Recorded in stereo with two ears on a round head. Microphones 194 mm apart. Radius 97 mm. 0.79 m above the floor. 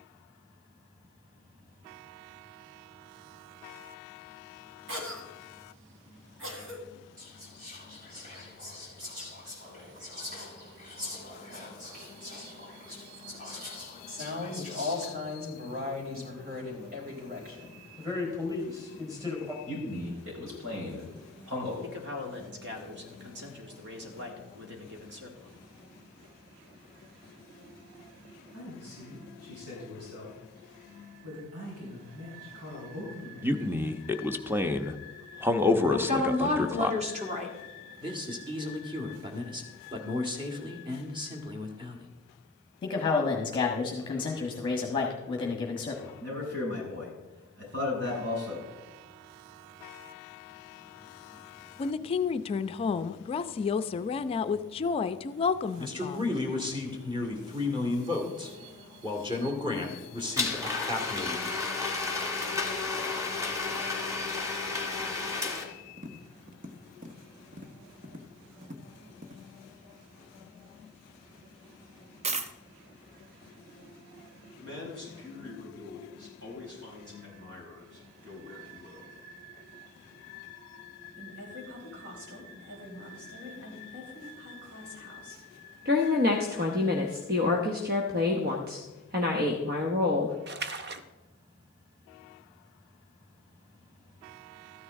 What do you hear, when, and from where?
4.9 s a cough: 65° right (ahead or behind), 1.8 m
7.2 s whispering: 45° right (ahead or behind), 6.5 m
14.1 s a woman speaking: 45° right (ahead or behind), 4 m
18.0 s a man speaking: 20° right (ahead or behind), 4.5 m
19.6 s a man speaking: 65° right (ahead or behind), 5 m
21.8 s a man speaking: 55° right (ahead or behind), 2 m
28.5 s a man speaking: 85° right, 5 m
33.4 s a man speaking: 10° right (ahead or behind), 0.8 m
35.9 s a woman speaking: 35° right (ahead or behind), 2 m
38.0 s a man speaking: 25° right (ahead or behind), 1.8 m
42.8 s a man speaking: 20° left (ahead or behind), 1.4 m
46.2 s a man speaking: 55° right (ahead or behind), 7 m
51.8 s a woman speaking: 25° left (ahead or behind), 0.5 m
55.8 s a man speaking: 25° right (ahead or behind), 2.5 m
60.4 s a blender: 15° right (ahead or behind), 1.6 m
66.0 s tapping: 40° right (ahead or behind), 1.3 m
72.2 s a dropped coin: 30° right (ahead or behind), 0.6 m
74.6 s a man speaking: 60° right (ahead or behind), 5 m
81.2 s a woman speaking: 70° right (ahead or behind), 4 m
85.8 s a woman speaking: 45° right (ahead or behind), 1.0 m
90.5 s a splash: 55° right (ahead or behind), 0.7 m